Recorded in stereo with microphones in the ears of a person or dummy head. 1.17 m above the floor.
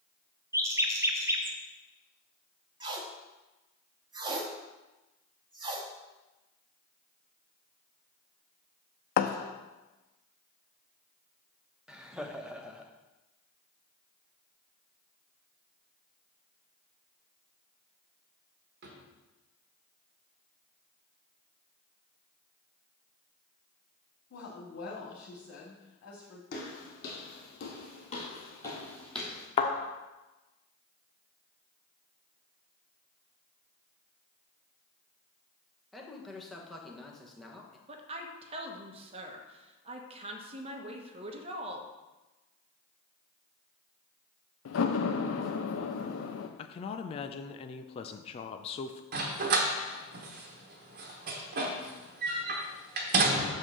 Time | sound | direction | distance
0.5 | a bird | 15° right (ahead or behind) | 0.6 m
2.8 | tape being pulled | 25° right (ahead or behind) | 1.1 m
9.2 | a thud | 50° left (ahead or behind) | 0.7 m
11.9 | laughter | 5° right (ahead or behind) | 0.8 m
18.8 | a drawer | 55° right (ahead or behind) | 1.2 m
24.3 | a woman speaking | 80° left | 2 m
26.5 | footsteps | 55° left (ahead or behind) | 3 m
29.6 | a thud | 35° left (ahead or behind) | 1.1 m
35.9 | a man speaking | 5° left (ahead or behind) | 1.2 m
37.9 | a woman speaking | 35° right (ahead or behind) | 1.0 m
44.6 | a door slam | 75° left (ahead or behind) | 0.9 m
46.6 | a woman speaking | 30° left (ahead or behind) | 0.5 m
49.1 | a dog barking | 50° right (ahead or behind) | 1.0 m